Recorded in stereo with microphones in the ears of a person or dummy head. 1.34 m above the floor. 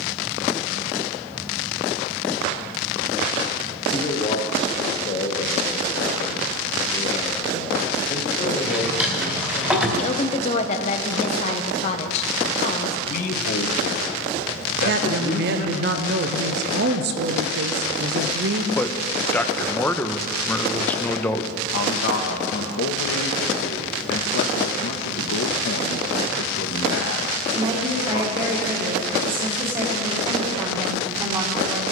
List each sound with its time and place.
3.9 s a man speaking: 40° left (ahead or behind), 1.8 m
8.6 s a drawer: 10° right (ahead or behind), 2 m
10.0 s a woman speaking: 40° left (ahead or behind), 0.9 m
13.1 s a man speaking: 50° left (ahead or behind), 1.2 m
14.8 s a woman speaking: 60° right (ahead or behind), 0.7 m
18.8 s a man speaking: 10° left (ahead or behind), 0.6 m
21.7 s a man speaking: 75° left (ahead or behind), 1.0 m
27.5 s a woman speaking: 30° right (ahead or behind), 2.5 m